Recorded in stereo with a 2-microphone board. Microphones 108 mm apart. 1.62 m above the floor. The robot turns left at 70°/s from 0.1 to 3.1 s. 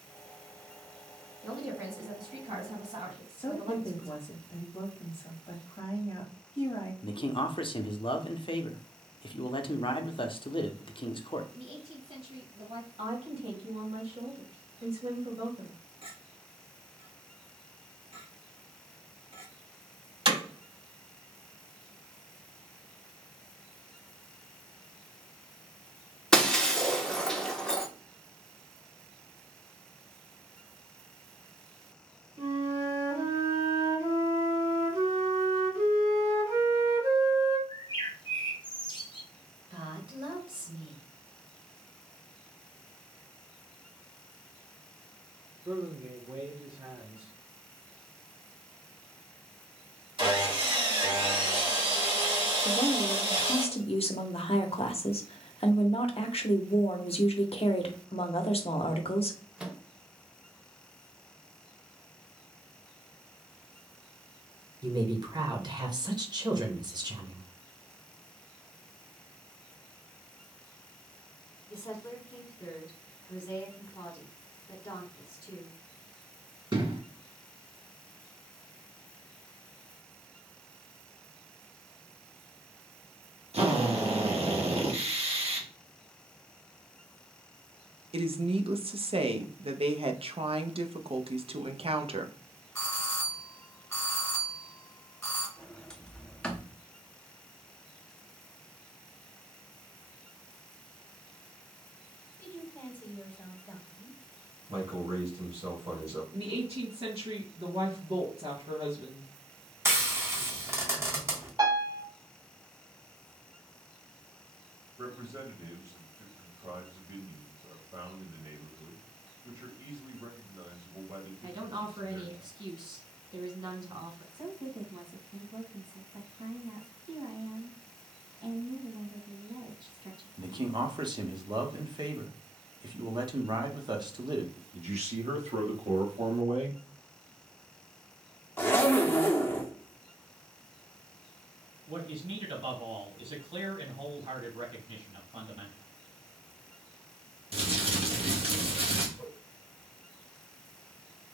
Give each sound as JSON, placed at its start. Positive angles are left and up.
{"t": 1.4, "sound": "a woman speaking", "azimuth_deg": 15, "distance_m": 2.5}
{"t": 3.4, "sound": "a woman speaking", "side_deg": 40, "distance_m": 0.9}
{"t": 7.0, "sound": "a man speaking", "side_deg": 50, "distance_m": 0.5}
{"t": 11.5, "sound": "a woman speaking", "side_deg": -55, "distance_m": 1.7}
{"t": 13.0, "sound": "a woman speaking", "side_deg": -65, "distance_m": 1.8}
{"t": 16.0, "sound": "a clink", "side_deg": -60, "distance_m": 1.6}
{"t": 20.2, "sound": "hammering", "side_deg": -65, "distance_m": 2.5}
{"t": 26.3, "sound": "breaking glass", "side_deg": 5, "distance_m": 0.7}
{"t": 32.4, "sound": "a flute", "side_deg": -80, "distance_m": 2.0}
{"t": 37.7, "sound": "a bird", "side_deg": 45, "distance_m": 0.6}
{"t": 39.7, "sound": "a woman speaking", "side_deg": -50, "distance_m": 1.2}
{"t": 45.6, "sound": "a man speaking", "side_deg": -40, "distance_m": 0.7}
{"t": 50.2, "sound": "sawing", "side_deg": -50, "distance_m": 2.0}
{"t": 52.6, "sound": "a woman speaking", "side_deg": 65, "distance_m": 0.7}
{"t": 59.6, "sound": "a microwave", "side_deg": -10, "distance_m": 0.6}
{"t": 64.8, "sound": "a woman speaking", "side_deg": -40, "distance_m": 0.8}
{"t": 71.7, "sound": "a woman speaking", "side_deg": 40, "distance_m": 1.1}
{"t": 76.7, "sound": "an explosion", "side_deg": -50, "distance_m": 2.5}
{"t": 83.5, "sound": "a drill", "side_deg": -70, "distance_m": 1.0}
{"t": 88.1, "sound": "a woman speaking", "side_deg": -60, "distance_m": 0.5}
{"t": 92.8, "sound": "a doorbell", "side_deg": 25, "distance_m": 1.1}
{"t": 95.6, "sound": "a sliding door", "side_deg": 10, "distance_m": 0.7}
{"t": 102.4, "sound": "a woman speaking", "side_deg": 15, "distance_m": 1.1}
{"t": 104.7, "sound": "a man speaking", "side_deg": -65, "distance_m": 1.5}
{"t": 106.3, "sound": "a woman speaking", "side_deg": -70, "distance_m": 1.9}
{"t": 109.8, "sound": "frying", "side_deg": -25, "distance_m": 0.9}
{"t": 111.6, "sound": "a piano", "side_deg": -40, "distance_m": 1.6}
{"t": 115.0, "sound": "a man speaking", "side_deg": -35, "distance_m": 1.0}
{"t": 121.4, "sound": "a woman speaking", "side_deg": -45, "distance_m": 1.2}
{"t": 124.3, "sound": "a woman speaking", "side_deg": -45, "distance_m": 1.2}
{"t": 130.4, "sound": "a man speaking", "side_deg": -45, "distance_m": 0.7}
{"t": 134.7, "sound": "a man speaking", "side_deg": -85, "distance_m": 1.2}
{"t": 138.6, "sound": "a zipper", "side_deg": 20, "distance_m": 0.8}
{"t": 141.9, "sound": "a man speaking", "side_deg": -60, "distance_m": 1.5}
{"t": 147.5, "sound": "crumpling", "side_deg": -65, "distance_m": 1.0}
{"t": 149.2, "sound": "a whoosh", "side_deg": -5, "distance_m": 1.3}